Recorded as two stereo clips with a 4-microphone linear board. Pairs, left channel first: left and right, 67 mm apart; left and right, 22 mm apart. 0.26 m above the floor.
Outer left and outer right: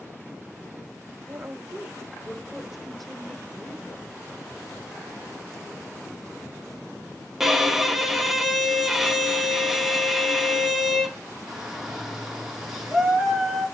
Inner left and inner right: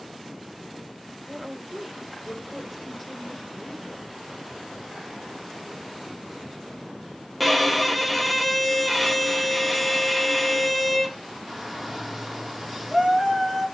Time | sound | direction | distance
1.3 | a woman speaking | 35° right (ahead or behind) | 1.7 m
7.4 | a violin | 5° right (ahead or behind) | 1.2 m
11.5 | a shout | 5° right (ahead or behind) | 3.5 m